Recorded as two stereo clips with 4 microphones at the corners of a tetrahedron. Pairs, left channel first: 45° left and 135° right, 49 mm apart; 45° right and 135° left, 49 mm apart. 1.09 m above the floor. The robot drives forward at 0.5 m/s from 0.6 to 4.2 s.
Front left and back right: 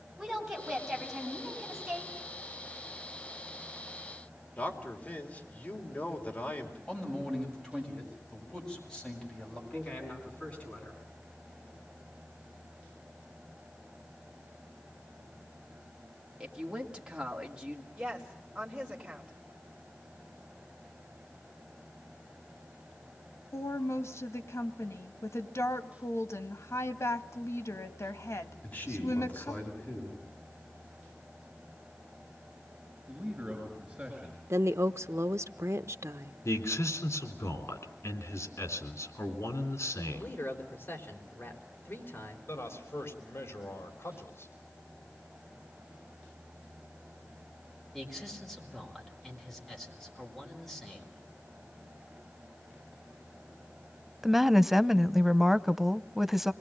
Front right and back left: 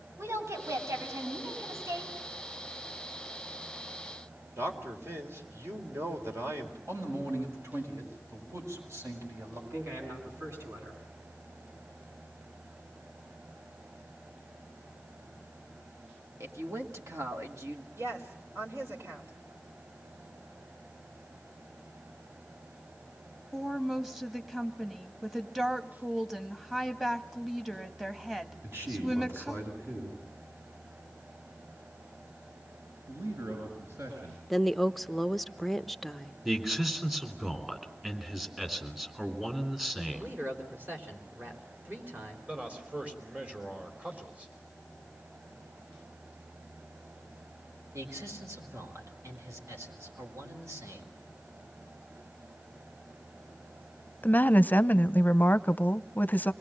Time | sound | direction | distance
0.2 | a woman speaking | 140° left | 6.5 m
4.6 | a man speaking | 110° left | 3.5 m
6.9 | a man speaking | 125° left | 7.5 m
9.7 | a man speaking | 110° left | 9.5 m
16.4 | a woman speaking | 155° left | 2.5 m
18.0 | a woman speaking | 160° left | 4.5 m
23.5 | a woman speaking | 55° left | 1.7 m
28.6 | a man speaking | 105° left | 8 m
33.1 | a man speaking | 165° left | 7.5 m
34.5 | a woman speaking | 130° right | 0.8 m
36.5 | a man speaking | 60° left | 3.5 m
40.1 | a man speaking | 90° left | 4.5 m
42.5 | a man speaking | 75° left | 3.5 m
47.9 | a man speaking | 135° left | 4.5 m
54.2 | a woman speaking | 55° right | 0.7 m